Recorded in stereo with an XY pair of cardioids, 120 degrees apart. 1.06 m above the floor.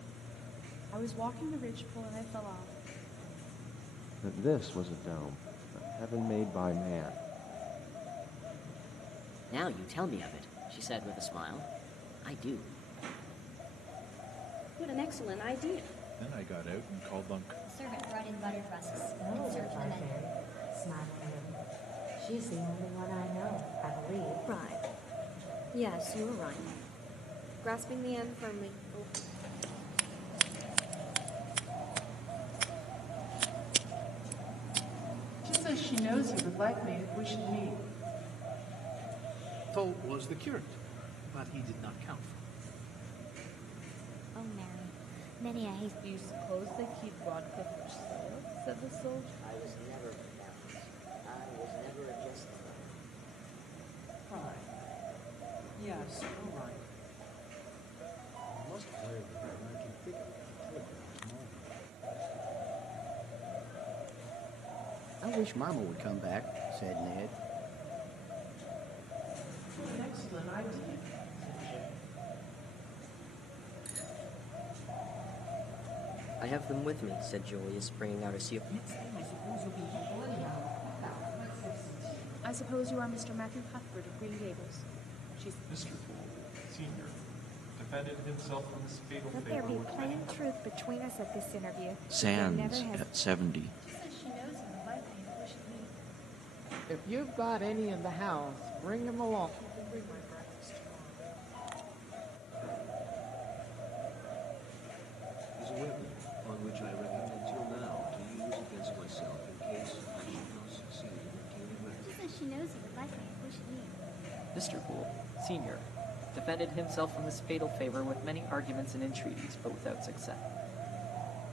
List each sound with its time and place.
0.9 s a woman speaking: 10° right, 2.5 m
4.2 s a man speaking: 35° left, 0.7 m
9.5 s a man speaking: 20° left, 1.6 m
14.8 s a woman speaking: 45° left, 2.5 m
16.2 s a man speaking: 55° right, 1.0 m
17.6 s a woman speaking: 20° right, 7 m
19.2 s a woman speaking: 20° right, 4.5 m
24.5 s a woman speaking: 35° left, 1.5 m
27.6 s a woman speaking: 25° right, 2.5 m
29.1 s scissors: 45° right, 0.9 m
35.5 s a woman speaking: straight ahead, 8.5 m
39.7 s a man speaking: 45° right, 2.5 m
44.4 s a woman speaking: 35° right, 1.4 m
46.0 s a woman speaking: 55° right, 2.0 m
49.4 s a man speaking: 45° right, 4 m
54.3 s a woman speaking: 30° left, 3 m
58.5 s a man speaking: 20° left, 3.5 m
65.2 s a man speaking: 50° right, 0.8 m
69.8 s a woman speaking: 40° right, 7.5 m
73.8 s a bicycle bell: 5° right, 2.5 m
76.4 s a man speaking: 35° left, 1.0 m
78.7 s a man speaking: 25° left, 8.5 m
80.1 s a woman speaking: 55° right, 9.5 m
82.4 s a woman speaking: 5° left, 2 m
85.7 s a man speaking: 25° right, 7 m
89.3 s a woman speaking: 55° right, 1.3 m
92.1 s a man speaking: 45° right, 0.8 m
93.8 s a woman speaking: 5° left, 5 m
96.9 s a woman speaking: 20° right, 1.1 m
99.6 s a woman speaking: straight ahead, 5.5 m
105.6 s a man speaking: straight ahead, 10 m
112.0 s a woman speaking: 5° right, 3 m
114.5 s a man speaking: straight ahead, 2 m